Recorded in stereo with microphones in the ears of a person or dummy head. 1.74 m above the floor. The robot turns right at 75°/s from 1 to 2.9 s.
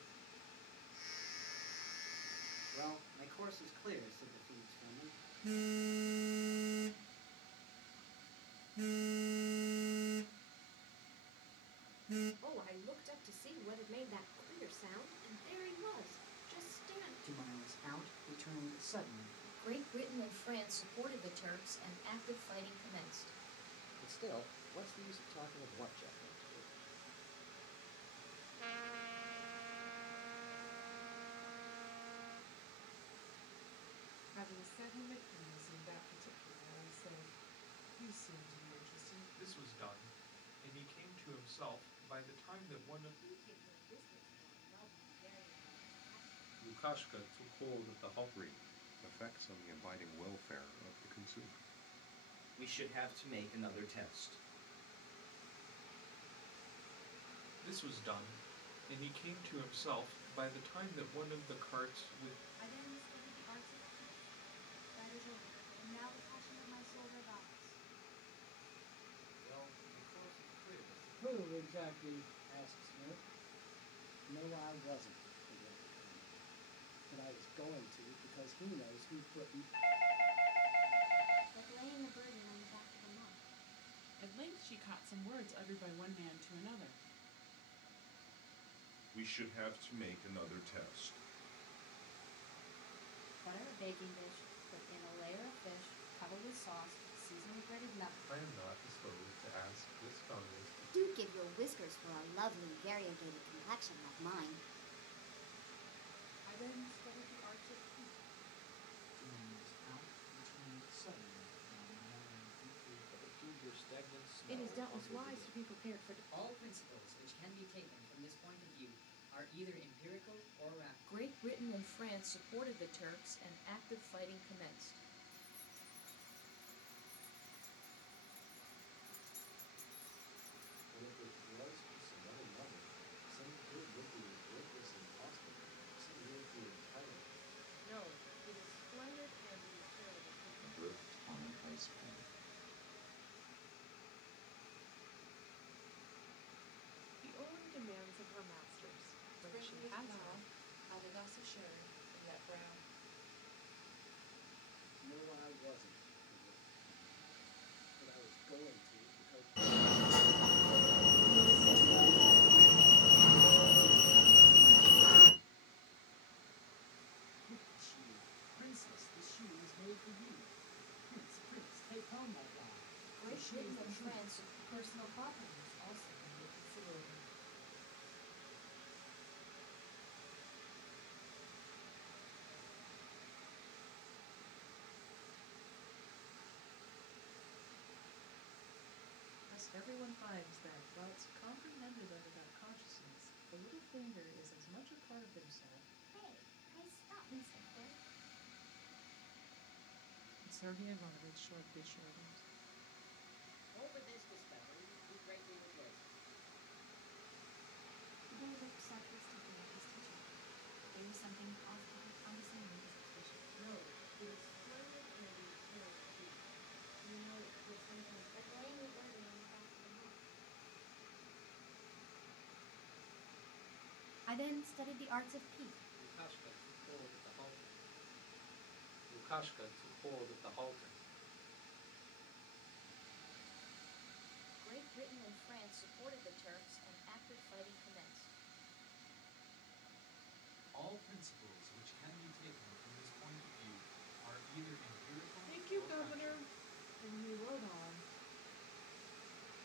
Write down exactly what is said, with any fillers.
Well, my course is clear, said the Phoenix family. Oh, I looked up to see what had made that clear sound, and there he was, just standing. Two miles out, he turned suddenly. Great Britain and France supported the Turks, and active fighting commenced. But still, what's the use of talking of what Jeff meant to do? Having seven victims in that particular, I said, these seem to be interesting. This was done, and he came to himself by the time that one of Lukashka took hold of the hovering effects on the abiding welfare of the consumer. We should have to make another test. This was done, and he came to himself by the time that one of the carts with I then discovered the arts of peace. That is over, and now the passion of my soul revives. Well, the course is clear. Who exactly? Asked Smith. No, I wasn't. But I was going to, because he knows who put me. Like laying a burden on the back of a monk. At length she caught some words uttered by one man to another. We should have to make another test. Butter a baking dish, put in a layer of fish, cover with sauce, season with breaded nut. I am not disposed to ask this Congress. Do give your whiskers for a lovely variegated complexion like mine. I then studied the arts of peace. Two minutes out, returning suddenly from peculiar stagnant snow. It is doubtless wise to be prepared for all principles which can be taken from this point of view are either empirical or rational. Great Britain and France supported the Turks, and active fighting commenced. And if it was just another number, some good looking worthless impossible, some European title. No, it is splendid and it is terrible. Birth on an ice pan. The only demands of her masters, whether she has one, are the thus assured in that brow. No, I wasn't. But I was going to because. Shoe. Princess, the shoe is made for you. Prince, Prince, take home that guy. Great Britain and France, personal property is also being considered. Everyone finds that, whilst comprehended under that consciousness, the little finger is as much a part of himself. Hey, I stop, Mister Quick. And Sergei Ivanovich shrugged his shoulders. Over this discovery, he greatly rejoiced. The boy looked sarcastically at his teacher. There was something positively condescending in his expression. No, it is splendid and it is terrible. You know, it's something like laying a burden on the back of the monk. I then studied the arts of peace. Lukashka took hold of the halter. Lukashka took hold of the halter. Great Britain and France supported the Turks, and active fighting commenced. All principles which can be taken from this point of view are either empirical. Thank you, Governor. And you wrote on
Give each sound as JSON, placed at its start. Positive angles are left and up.
{"t": 2.7, "sound": "a man speaking", "side_deg": -55, "distance_m": 1.3}
{"t": 5.4, "sound": "a phone buzzing", "side_deg": -60, "distance_m": 0.6}
{"t": 12.4, "sound": "a woman speaking", "side_deg": -60, "distance_m": 1.0}
{"t": 17.2, "sound": "a man speaking", "side_deg": -10, "distance_m": 1.4}
{"t": 19.6, "sound": "a woman speaking", "side_deg": -40, "distance_m": 1.6}
{"t": 24.0, "sound": "a man speaking", "side_deg": 25, "distance_m": 0.7}
{"t": 28.6, "sound": "a trumpet", "side_deg": -40, "distance_m": 0.8}
{"t": 34.4, "sound": "a woman speaking", "side_deg": 40, "distance_m": 1.4}
{"t": 39.4, "sound": "a man speaking", "side_deg": -10, "distance_m": 2.0}
{"t": 43.2, "sound": "a woman speaking", "side_deg": 55, "distance_m": 2.5}
{"t": 46.6, "sound": "a man speaking", "side_deg": 75, "distance_m": 0.9}
{"t": 48.4, "sound": "a man speaking", "side_deg": 15, "distance_m": 0.6}
{"t": 52.6, "sound": "a man speaking", "side_deg": -55, "distance_m": 1.4}
{"t": 57.6, "sound": "a man speaking", "side_deg": -30, "distance_m": 1.2}
{"t": 62.6, "sound": "a woman speaking", "side_deg": 65, "distance_m": 1.6}
{"t": 69.4, "sound": "a man speaking", "side_deg": 65, "distance_m": 1.6}
{"t": 71.2, "sound": "a man speaking", "side_deg": 10, "distance_m": 1.3}
{"t": 74.3, "sound": "a man speaking", "side_deg": 50, "distance_m": 0.7}
{"t": 79.7, "sound": "a doorbell", "side_deg": 80, "distance_m": 1.5}
{"t": 81.5, "sound": "a woman speaking", "side_deg": 65, "distance_m": 1.4}
{"t": 84.2, "sound": "a woman speaking", "side_deg": -45, "distance_m": 0.9}
{"t": 89.1, "sound": "a man speaking", "side_deg": -65, "distance_m": 1.3}
{"t": 93.5, "sound": "a woman speaking", "side_deg": 40, "distance_m": 1.2}
{"t": 98.3, "sound": "a man speaking", "side_deg": -5, "distance_m": 1.6}
{"t": 100.9, "sound": "a woman speaking", "side_deg": -60, "distance_m": 0.7}
{"t": 106.5, "sound": "a woman speaking", "side_deg": 60, "distance_m": 1.1}
{"t": 109.2, "sound": "a man speaking", "side_deg": -15, "distance_m": 1.7}
{"t": 113.1, "sound": "a man speaking", "side_deg": 35, "distance_m": 0.8}
{"t": 114.5, "sound": "a woman speaking", "side_deg": 0, "distance_m": 0.7}
{"t": 116.3, "sound": "a man speaking", "side_deg": 50, "distance_m": 2.0}
{"t": 121.1, "sound": "a woman speaking", "side_deg": 55, "distance_m": 0.7}
{"t": 125.3, "sound": "keys jangling", "side_deg": 40, "distance_m": 1.2}
{"t": 130.9, "sound": "a man speaking", "side_deg": -5, "distance_m": 1.7}
{"t": 137.8, "sound": "a woman speaking", "side_deg": 5, "distance_m": 0.9}
{"t": 140.6, "sound": "a man speaking", "side_deg": -30, "distance_m": 0.6}
{"t": 147.2, "sound": "a woman speaking", "side_deg": 0, "distance_m": 0.8}
{"t": 149.4, "sound": "a woman speaking", "side_deg": -60, "distance_m": 0.8}
{"t": 155.0, "sound": "a man speaking", "side_deg": 75, "distance_m": 1.0}
{"t": 159.6, "sound": "a fire alarm", "side_deg": 70, "distance_m": 1.3}
{"t": 167.5, "sound": "a man speaking", "side_deg": 45, "distance_m": 1.4}
{"t": 173.2, "sound": "a woman speaking", "side_deg": 30, "distance_m": 1.7}
{"t": 174.6, "sound": "a woman speaking", "side_deg": 35, "distance_m": 2.0}
{"t": 189.5, "sound": "a woman speaking", "side_deg": -50, "distance_m": 1.3}
{"t": 196.1, "sound": "a woman speaking", "side_deg": 5, "distance_m": 2.0}
{"t": 200.4, "sound": "a woman speaking", "side_deg": -70, "distance_m": 0.5}
{"t": 203.7, "sound": "a man speaking", "side_deg": 60, "distance_m": 1.1}
{"t": 208.3, "sound": "a woman speaking", "side_deg": -70, "distance_m": 1.4}
{"t": 213.6, "sound": "a woman speaking", "side_deg": -60, "distance_m": 1.4}
{"t": 218.3, "sound": "a woman speaking", "side_deg": -5, "distance_m": 1.8}
{"t": 224.3, "sound": "a woman speaking", "side_deg": -35, "distance_m": 0.8}
{"t": 226.0, "sound": "a man speaking", "side_deg": 45, "distance_m": 1.7}
{"t": 229.1, "sound": "a man speaking", "side_deg": -10, "distance_m": 1.6}
{"t": 234.6, "sound": "a woman speaking", "side_deg": -10, "distance_m": 1.0}
{"t": 240.7, "sound": "a man speaking", "side_deg": -20, "distance_m": 2.5}
{"t": 245.5, "sound": "a woman speaking", "side_deg": 60, "distance_m": 1.1}